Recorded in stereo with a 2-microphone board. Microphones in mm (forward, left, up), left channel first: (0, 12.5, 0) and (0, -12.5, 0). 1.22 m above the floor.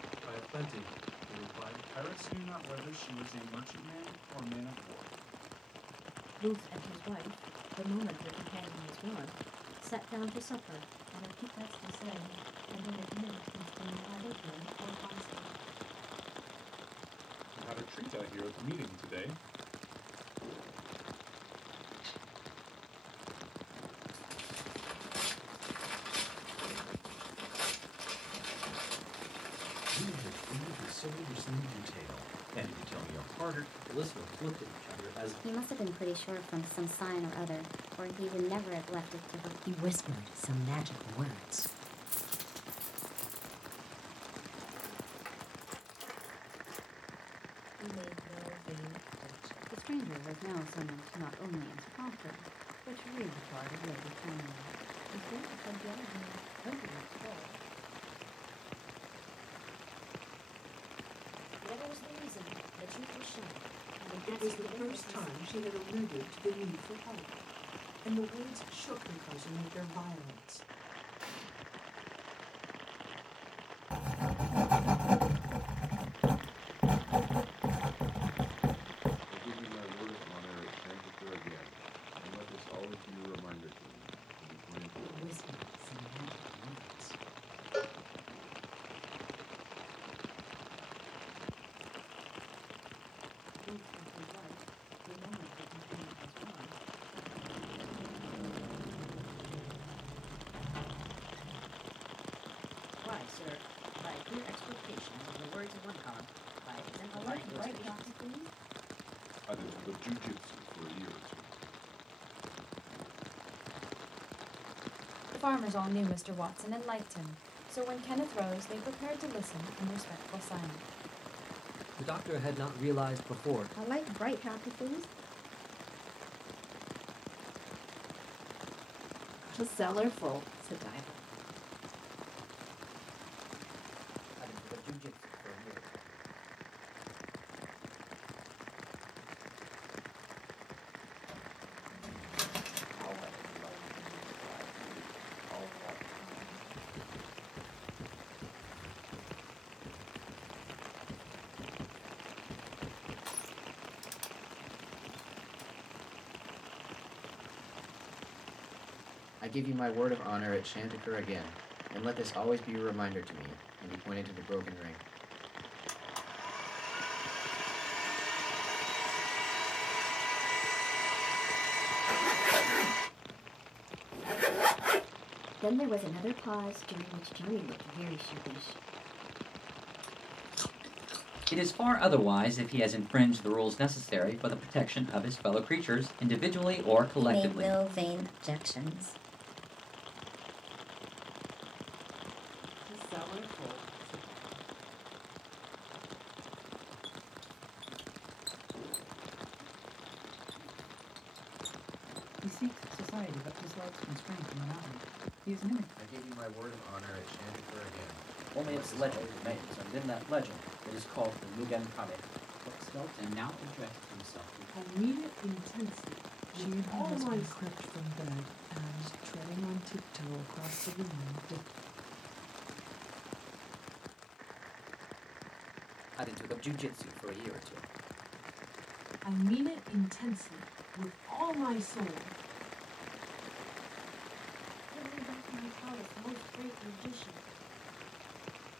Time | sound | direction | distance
0.2 | a man speaking | 25° left (ahead or behind) | 2.5 m
1.9 | a man speaking | 60° left (ahead or behind) | 2 m
6.4 | a woman speaking | 10° left (ahead or behind) | 0.6 m
11.6 | a woman speaking | 25° right (ahead or behind) | 1.0 m
17.6 | a man speaking | 35° right (ahead or behind) | 0.6 m
22.0 | dishes clattering | 30° left (ahead or behind) | 2.5 m
24.1 | tearing paper | 25° left (ahead or behind) | 1.4 m
29.9 | a man speaking | 45° right (ahead or behind) | 1.2 m
33.9 | a man speaking | 5° left (ahead or behind) | 1.8 m
35.4 | a woman speaking | 80° left | 0.6 m
39.7 | a woman speaking | 20° right (ahead or behind) | 0.5 m
41.6 | keys jangling | 5° right (ahead or behind) | 0.6 m
47.8 | a woman speaking | 20° left (ahead or behind) | 2 m
49.7 | a woman speaking | 70° left (ahead or behind) | 0.6 m
55.1 | a man speaking | 35° left (ahead or behind) | 0.9 m
61.6 | a woman speaking | 55° left (ahead or behind) | 0.8 m
64.3 | a woman speaking | 15° right (ahead or behind) | 1.4 m
71.2 | an explosion | 40° right (ahead or behind) | 0.7 m
73.9 | writing | 70° right (ahead or behind) | 0.9 m
79.3 | a man speaking | 85° left | 0.8 m
85.0 | a woman speaking | 15° right (ahead or behind) | 1.0 m
87.7 | a cowbell | 10° right (ahead or behind) | 0.8 m
93.6 | a woman speaking | 30° right (ahead or behind) | 1.1 m
97.1 | a sliding door | 45° left (ahead or behind) | 1.4 m
103.0 | a man speaking | 40° left (ahead or behind) | 0.9 m
107.1 | a woman speaking | 60° left (ahead or behind) | 2 m
109.5 | a man speaking | 50° left (ahead or behind) | 0.8 m
115.3 | a woman speaking | 5° left (ahead or behind) | 0.7 m
122.0 | a man speaking | 10° left (ahead or behind) | 0.6 m
123.8 | a woman speaking | 30° left (ahead or behind) | 0.5 m
129.4 | a woman speaking | 10° left (ahead or behind) | 1.2 m
134.4 | a man speaking | 35° left (ahead or behind) | 2.5 m
141.3 | a cupboard door | 20° right (ahead or behind) | 1.5 m
142.9 | a woman speaking | 55° left (ahead or behind) | 2 m
146.8 | writing | 30° left (ahead or behind) | 2.5 m
153.2 | crushing | 5° left (ahead or behind) | 0.9 m
159.4 | a man speaking | 15° left (ahead or behind) | 1.0 m
165.9 | a blender | 30° left (ahead or behind) | 2.5 m
172.1 | a zipper | 65° left (ahead or behind) | 2.5 m
175.6 | a woman speaking | 75° left (ahead or behind) | 1.5 m
180.0 | chewing | 50° left (ahead or behind) | 0.6 m
181.5 | a man speaking | 45° left (ahead or behind) | 0.9 m
187.2 | a woman speaking | 30° right (ahead or behind) | 0.7 m
192.7 | a woman speaking | 35° right (ahead or behind) | 1.1 m
197.0 | a squeak | 5° right (ahead or behind) | 1.9 m
202.4 | a man speaking | 60° right (ahead or behind) | 1.2 m
206.0 | a man speaking | 25° left (ahead or behind) | 2.5 m
208.6 | a man speaking | 15° right (ahead or behind) | 1.2 m
212.8 | a man speaking | 30° left (ahead or behind) | 2 m
214.7 | a woman speaking | 80° left | 1.4 m
216.5 | a woman speaking | 20° left (ahead or behind) | 0.9 m
220.6 | tearing paper | 30° left (ahead or behind) | 1.1 m
226.2 | a man speaking | 5° left (ahead or behind) | 0.6 m
229.2 | a woman speaking | 35° right (ahead or behind) | 1.5 m
234.9 | a woman speaking | 55° right (ahead or behind) | 1.3 m